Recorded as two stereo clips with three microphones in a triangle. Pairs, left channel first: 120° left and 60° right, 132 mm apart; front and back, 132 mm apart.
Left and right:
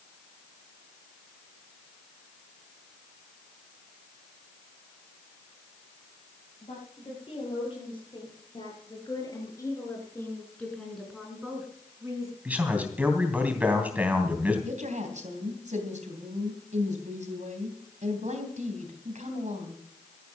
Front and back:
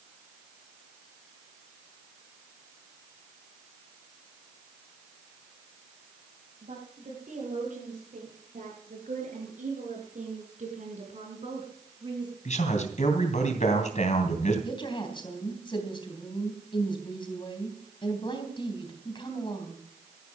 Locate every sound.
6.6 s a woman speaking: 165° left, 9.5 m; by 12.3 s 120° right, 4 m
12.4 s a man speaking: 20° left, 3 m
14.7 s a woman speaking: 50° right, 3 m